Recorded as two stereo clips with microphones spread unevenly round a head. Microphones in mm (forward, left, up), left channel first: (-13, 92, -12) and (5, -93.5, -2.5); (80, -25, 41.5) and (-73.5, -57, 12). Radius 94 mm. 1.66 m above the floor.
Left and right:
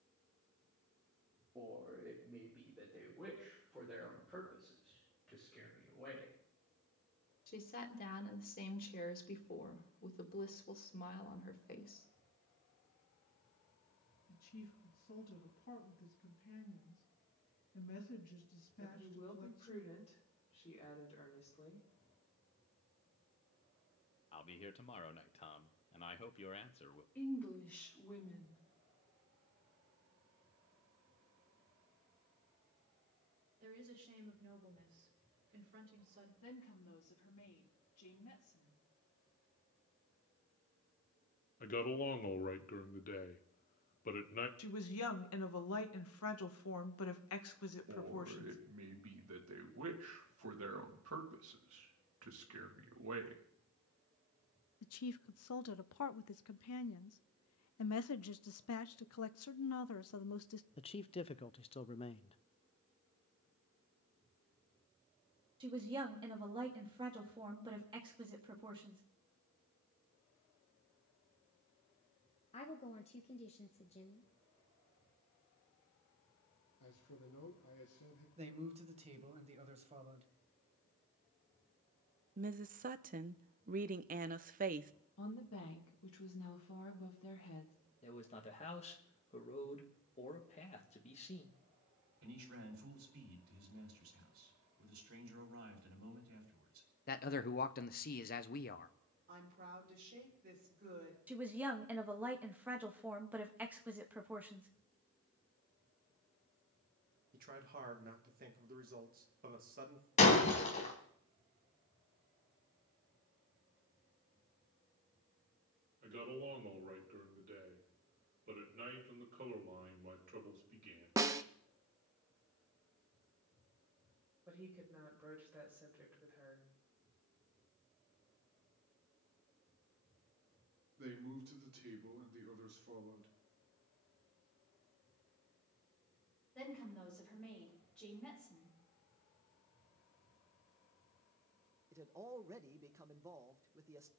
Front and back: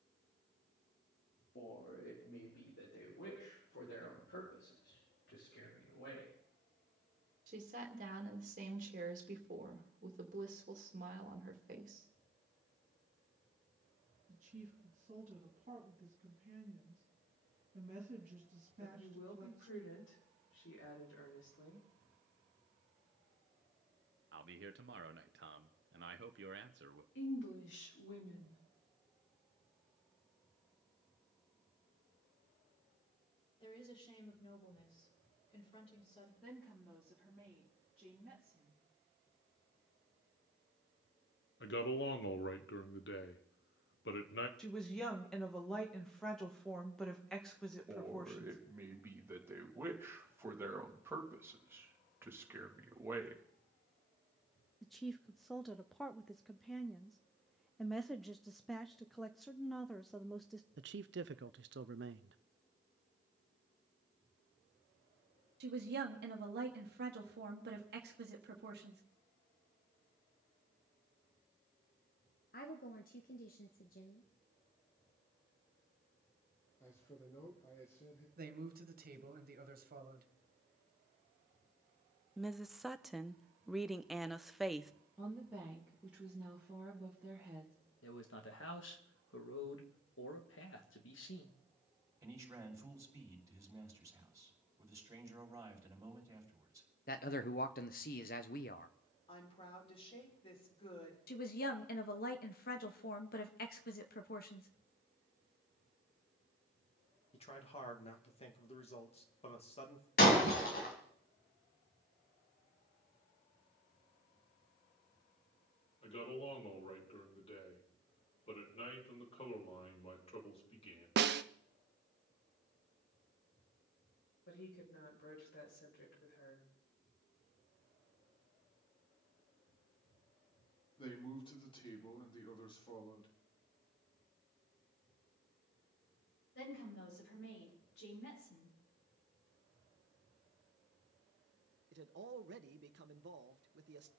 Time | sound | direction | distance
1.6 | a man speaking | 10° right | 3.5 m
7.5 | a woman speaking | 140° left | 2 m
14.3 | a woman speaking | 135° left | 3 m
18.8 | a woman speaking | 35° left | 5 m
24.3 | a man speaking | 155° left | 0.9 m
27.1 | a woman speaking | 15° left | 4 m
33.6 | a woman speaking | 40° right | 5.5 m
36.4 | a woman speaking | 105° left | 3 m
41.6 | a man speaking | 45° left | 1.3 m
44.6 | a woman speaking | 95° left | 1.7 m
47.9 | a man speaking | 90° right | 3 m
54.8 | a woman speaking | 100° left | 0.5 m
60.8 | a man speaking | 155° left | 0.6 m
65.6 | a woman speaking | 150° right | 1.5 m
72.5 | a woman speaking | 40° left | 1.1 m
76.8 | a man speaking | 90° left | 1.9 m
78.4 | a man speaking | 145° right | 2 m
82.4 | a woman speaking | 70° right | 0.7 m
85.2 | a woman speaking | 105° left | 2 m
88.0 | a man speaking | 40° left | 2 m
92.2 | a man speaking | 95° right | 5 m
97.1 | a man speaking | 50° left | 0.9 m
99.3 | a woman speaking | 40° right | 5.5 m
101.3 | a woman speaking | 5° right | 1.7 m
107.3 | a man speaking | 40° right | 2.5 m
110.2 | breaking glass | 40° left | 3 m
116.0 | a man speaking | 40° right | 6 m
121.2 | a snare drum | 160° right | 0.8 m
124.5 | a woman speaking | 5° right | 6.5 m
131.0 | a man speaking | 45° right | 4 m
136.6 | a woman speaking | 10° left | 9.5 m
141.9 | a man speaking | 160° right | 1.2 m